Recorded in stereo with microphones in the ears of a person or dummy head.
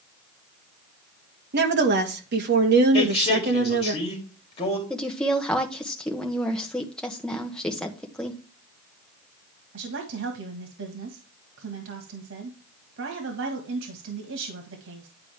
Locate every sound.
1.5 s a woman speaking: 55° right (ahead or behind), 1.5 m
2.9 s a man speaking: 30° left (ahead or behind), 3.5 m
4.9 s a woman speaking: 5° left (ahead or behind), 1.2 m
9.7 s a woman speaking: 75° right (ahead or behind), 1.5 m